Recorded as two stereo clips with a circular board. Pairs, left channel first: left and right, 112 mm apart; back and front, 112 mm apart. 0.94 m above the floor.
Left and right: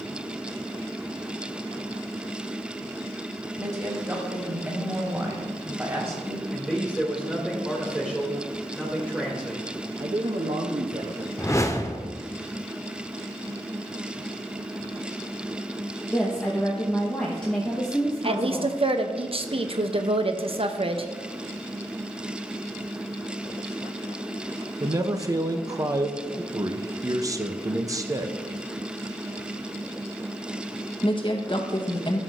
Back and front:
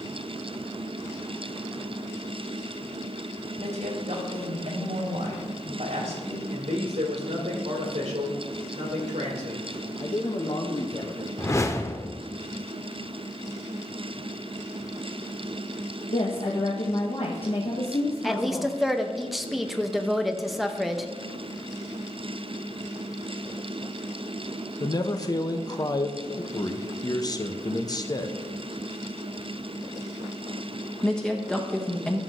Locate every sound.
3.6 s a woman speaking: 25° right, 4 m
6.5 s a man speaking: 10° right, 2 m
10.0 s a man speaking: 130° right, 0.7 m
11.4 s a whoosh: 135° left, 0.6 m
16.1 s a woman speaking: 170° left, 1.1 m
18.2 s a woman speaking: 90° right, 0.6 m
24.8 s a man speaking: 140° right, 0.6 m
31.0 s a woman speaking: 100° left, 1.1 m